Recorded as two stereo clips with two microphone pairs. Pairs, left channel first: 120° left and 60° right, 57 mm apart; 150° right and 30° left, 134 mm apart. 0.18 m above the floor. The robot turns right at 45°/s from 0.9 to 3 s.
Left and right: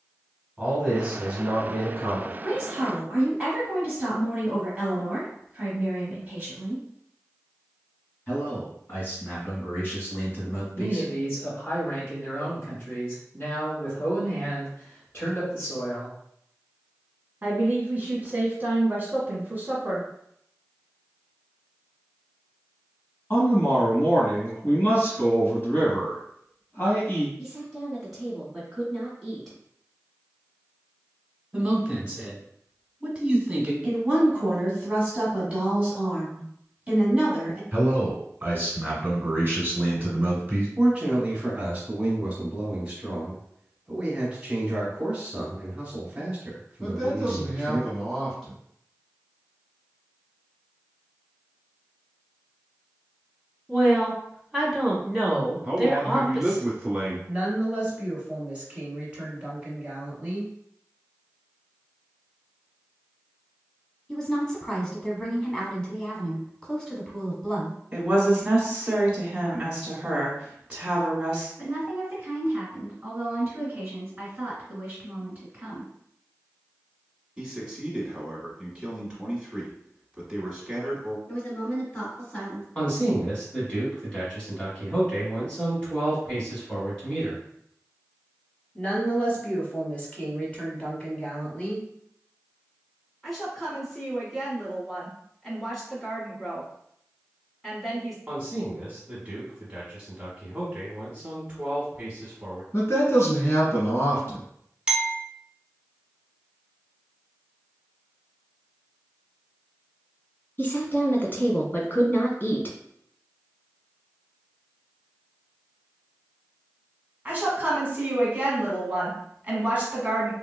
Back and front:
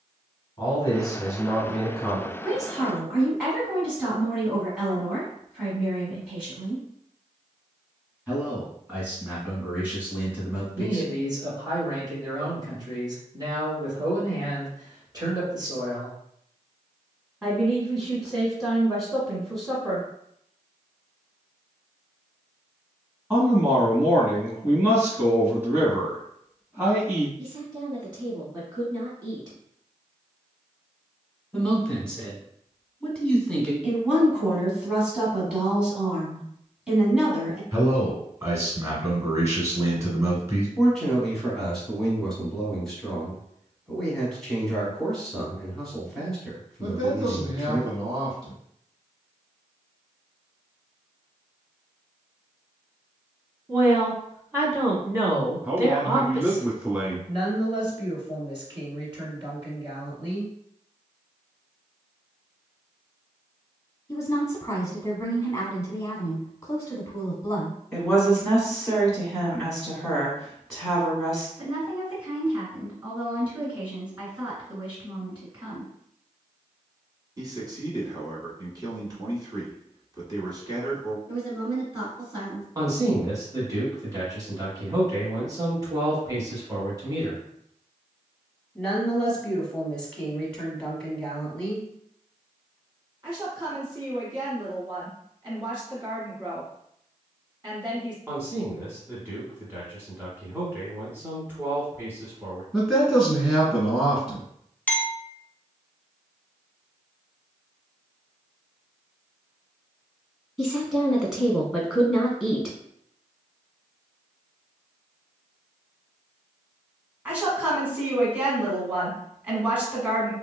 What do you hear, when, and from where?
0.6 s a man speaking: 115° right, 1.8 m; by 2.3 s 50° right, 1.8 m
2.4 s a woman speaking: 65° right, 1.5 m; by 6.8 s 40° right, 1.5 m
8.3 s a man speaking: 100° left, 2.0 m
10.8 s a man speaking: 80° left, 1.8 m
17.4 s a woman speaking: 60° right, 1.2 m
23.3 s a man speaking: 95° left, 1.9 m
27.4 s a woman speaking: 35° left, 1.3 m
31.5 s a man speaking: 75° right, 1.0 m
33.8 s a woman speaking: 45° right, 1.5 m
37.7 s a man speaking: 25° right, 1.7 m
40.8 s a man speaking: 65° right, 1.0 m
46.8 s a man speaking: 30° left, 1.3 m
53.7 s a woman speaking: 5° left, 1.1 m
55.6 s a man speaking: 40° right, 1.7 m
57.3 s a woman speaking: 5° right, 1.5 m
64.1 s a woman speaking: 170° right, 1.1 m
67.9 s a woman speaking: 70° right, 1.1 m
71.6 s a woman speaking: 10° right, 1.9 m
77.4 s a man speaking: 5° left, 1.2 m
81.3 s a woman speaking: 60° left, 2.0 m
82.8 s a man speaking: 65° left, 1.6 m
88.8 s a woman speaking: 135° left, 1.1 m
93.2 s a woman speaking: 35° left, 1.6 m
98.3 s a man speaking: 25° right, 1.1 m
102.7 s a man speaking: 110° left, 1.5 m
104.9 s a clink: 90° right, 0.7 m
110.6 s a woman speaking: 115° left, 1.4 m
117.2 s a woman speaking: 40° right, 1.1 m